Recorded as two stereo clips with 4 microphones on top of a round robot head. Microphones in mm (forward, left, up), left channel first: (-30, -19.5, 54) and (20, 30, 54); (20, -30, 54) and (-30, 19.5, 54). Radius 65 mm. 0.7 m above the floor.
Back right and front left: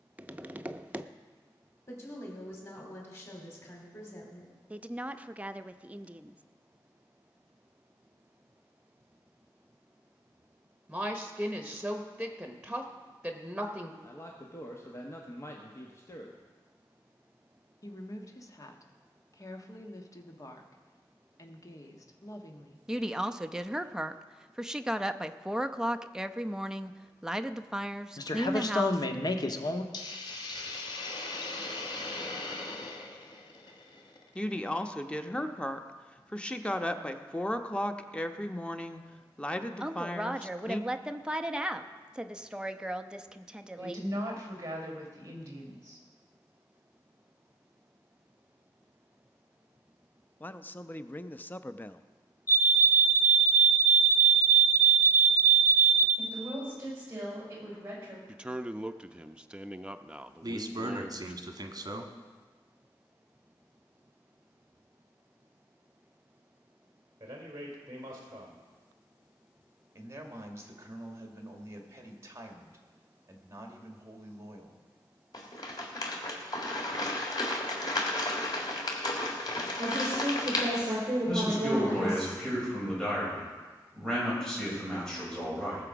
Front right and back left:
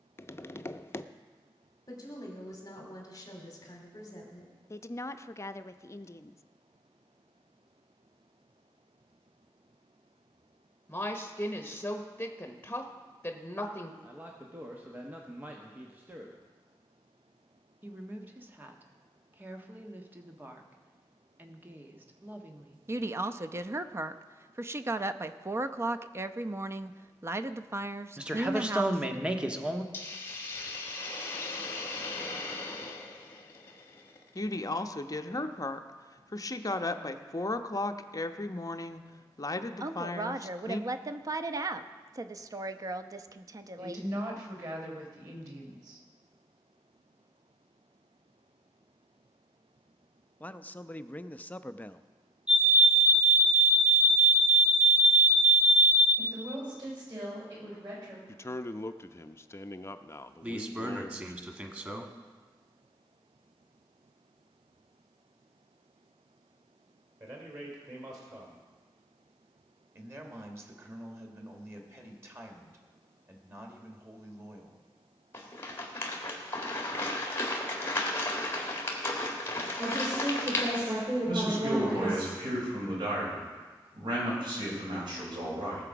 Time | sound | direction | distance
0.2 | tapping | 15° right | 0.6 m
1.9 | a woman speaking | 85° right | 2.5 m
4.7 | a woman speaking | 20° right | 0.6 m
10.9 | a woman speaking | 25° right | 1.1 m
14.0 | a man speaking | 170° right | 1.2 m
17.8 | a woman speaking | 165° right | 1.4 m
22.9 | a woman speaking | 120° left | 0.6 m
28.2 | a man speaking | 150° right | 1.2 m
29.9 | a hiss | 105° right | 1.2 m
34.4 | a woman speaking | 65° right | 0.8 m
39.8 | a woman speaking | 120° left | 0.7 m
43.8 | a woman speaking | 95° left | 3 m
50.4 | a man speaking | 95° right | 0.5 m
52.5 | a fire alarm | 150° right | 2.5 m
56.2 | a woman speaking | 105° left | 5.5 m
58.3 | a man speaking | 25° right | 0.5 m
60.4 | a man speaking | 65° left | 1.4 m
67.2 | a man speaking | 95° left | 2.5 m
70.0 | a man speaking | 90° left | 1.8 m
75.3 | a rattle | 105° right | 1.8 m
79.8 | a woman speaking | 85° left | 3.5 m
81.3 | a man speaking | 140° left | 3.5 m